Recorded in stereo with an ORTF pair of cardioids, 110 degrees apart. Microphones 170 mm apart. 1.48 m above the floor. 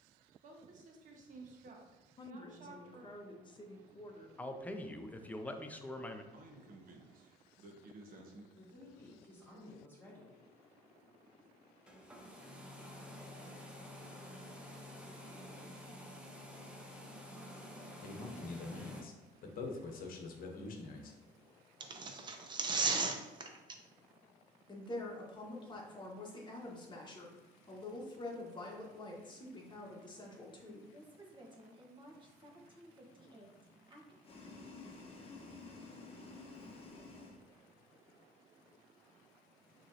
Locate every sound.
0.4 s a woman speaking: 50° right, 1.1 m
2.2 s a woman speaking: 30° left, 0.8 m
4.4 s a man speaking: 10° left, 0.5 m
6.3 s a man speaking: 55° right, 1.1 m
8.5 s a woman speaking: 10° left, 2 m
11.9 s a hair dryer: 5° right, 0.8 m
18.0 s a man speaking: 55° left, 0.9 m
21.8 s tearing paper: 25° right, 0.6 m
24.7 s a woman speaking: 25° left, 1.3 m
30.9 s a woman speaking: 30° right, 1.2 m
34.2 s boiling: 35° left, 0.8 m